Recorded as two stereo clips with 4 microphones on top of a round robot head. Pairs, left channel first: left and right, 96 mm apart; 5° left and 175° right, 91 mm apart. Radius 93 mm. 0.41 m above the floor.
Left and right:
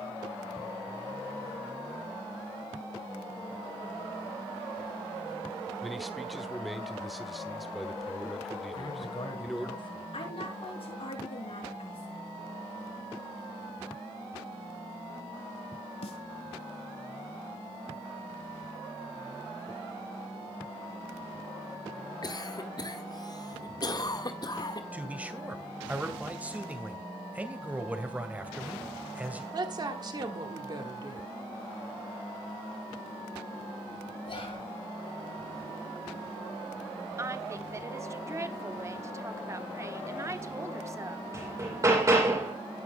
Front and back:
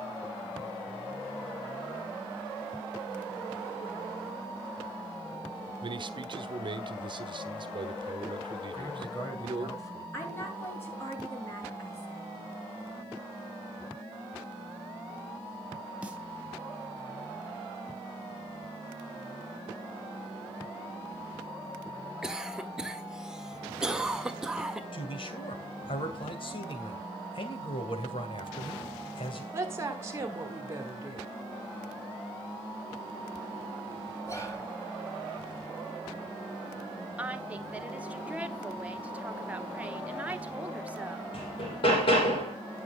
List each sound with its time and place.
5.8 s a man speaking: straight behind, 1.3 m
8.7 s a man speaking: 55° left, 3.5 m
10.1 s a woman speaking: 70° left, 6 m
16.0 s a snare drum: 110° left, 1.7 m
22.2 s a cough: 105° left, 1.7 m
24.9 s a man speaking: 15° right, 2.5 m
29.5 s a woman speaking: 120° right, 2 m
34.2 s whispering: 65° left, 9 m
37.2 s a woman speaking: 115° right, 1.2 m
41.3 s hammering: 30° right, 4.5 m